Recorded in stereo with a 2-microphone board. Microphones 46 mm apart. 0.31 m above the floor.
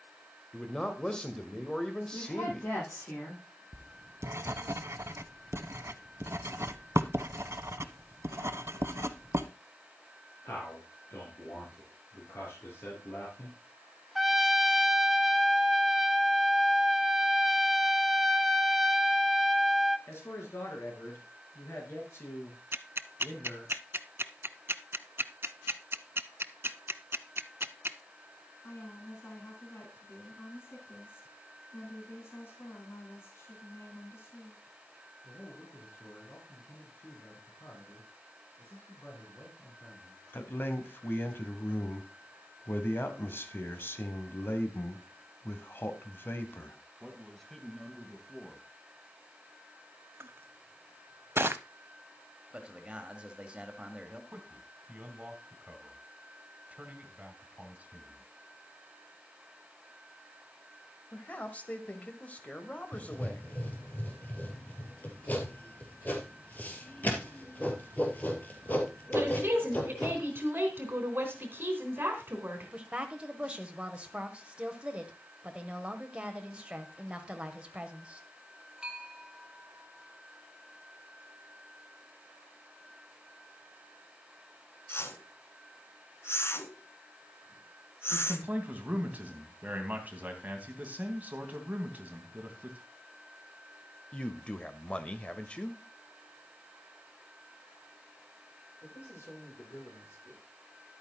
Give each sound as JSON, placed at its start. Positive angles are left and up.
{"t": 0.5, "sound": "a man speaking", "side_deg": 15, "distance_m": 1.4}
{"t": 2.1, "sound": "a woman speaking", "side_deg": 55, "distance_m": 9.5}
{"t": 3.7, "sound": "writing", "side_deg": -80, "distance_m": 0.7}
{"t": 10.4, "sound": "a man speaking", "side_deg": 55, "distance_m": 4.5}
{"t": 14.2, "sound": "a trumpet", "side_deg": 0, "distance_m": 0.9}
{"t": 20.1, "sound": "a man speaking", "side_deg": 70, "distance_m": 4.0}
{"t": 22.7, "sound": "ticking", "side_deg": -60, "distance_m": 0.5}
{"t": 28.6, "sound": "a woman speaking", "side_deg": 60, "distance_m": 3.0}
{"t": 35.2, "sound": "a man speaking", "side_deg": 40, "distance_m": 4.0}
{"t": 40.3, "sound": "a man speaking", "side_deg": 50, "distance_m": 1.7}
{"t": 47.0, "sound": "a man speaking", "side_deg": 5, "distance_m": 1.7}
{"t": 50.2, "sound": "crushing", "side_deg": -60, "distance_m": 0.5}
{"t": 52.5, "sound": "a man speaking", "side_deg": -25, "distance_m": 1.7}
{"t": 54.3, "sound": "a man speaking", "side_deg": -30, "distance_m": 1.8}
{"t": 61.1, "sound": "a man speaking", "side_deg": 30, "distance_m": 1.5}
{"t": 62.9, "sound": "writing", "side_deg": 35, "distance_m": 2.5}
{"t": 69.1, "sound": "a woman speaking", "side_deg": -50, "distance_m": 3.5}
{"t": 72.6, "sound": "a woman speaking", "side_deg": -25, "distance_m": 1.5}
{"t": 78.8, "sound": "a bell", "side_deg": -20, "distance_m": 1.9}
{"t": 84.9, "sound": "a whoosh", "side_deg": 65, "distance_m": 0.9}
{"t": 88.1, "sound": "a man speaking", "side_deg": -35, "distance_m": 2.0}
{"t": 94.1, "sound": "a man speaking", "side_deg": 25, "distance_m": 0.9}
{"t": 98.8, "sound": "a man speaking", "side_deg": 60, "distance_m": 9.5}